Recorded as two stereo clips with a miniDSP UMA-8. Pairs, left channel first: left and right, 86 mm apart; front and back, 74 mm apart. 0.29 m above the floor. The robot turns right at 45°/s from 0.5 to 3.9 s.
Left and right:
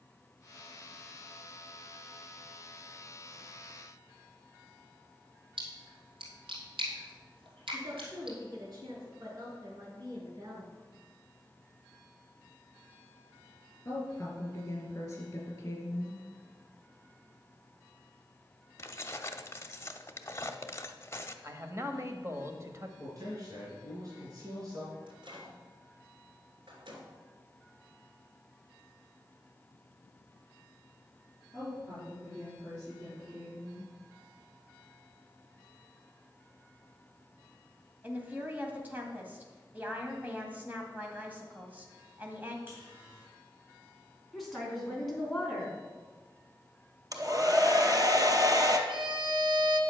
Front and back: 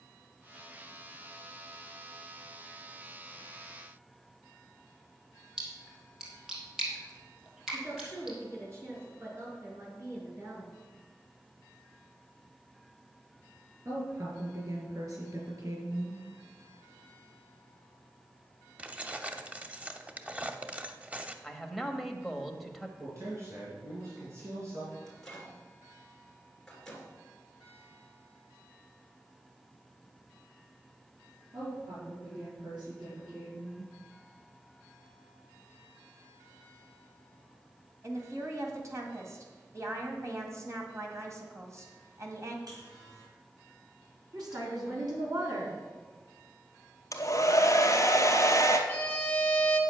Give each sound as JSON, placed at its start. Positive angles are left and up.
{"t": 5.6, "sound": "a splash", "azimuth_deg": -95, "distance_m": 3.0}
{"t": 7.7, "sound": "a woman speaking", "azimuth_deg": -130, "distance_m": 5.0}
{"t": 13.8, "sound": "a woman speaking", "azimuth_deg": 145, "distance_m": 4.0}
{"t": 18.8, "sound": "keys jangling", "azimuth_deg": 125, "distance_m": 0.7}
{"t": 21.4, "sound": "a man speaking", "azimuth_deg": -90, "distance_m": 1.2}
{"t": 23.0, "sound": "a man speaking", "azimuth_deg": -135, "distance_m": 3.5}
{"t": 25.1, "sound": "a microwave", "azimuth_deg": -85, "distance_m": 3.0}
{"t": 31.5, "sound": "a woman speaking", "azimuth_deg": -175, "distance_m": 5.0}
{"t": 38.0, "sound": "a woman speaking", "azimuth_deg": -155, "distance_m": 2.0}
{"t": 42.7, "sound": "a buzzer", "azimuth_deg": -155, "distance_m": 4.5}
{"t": 44.3, "sound": "a woman speaking", "azimuth_deg": 180, "distance_m": 3.5}
{"t": 47.1, "sound": "a hair dryer", "azimuth_deg": -45, "distance_m": 1.2}
{"t": 48.9, "sound": "a violin", "azimuth_deg": -70, "distance_m": 1.4}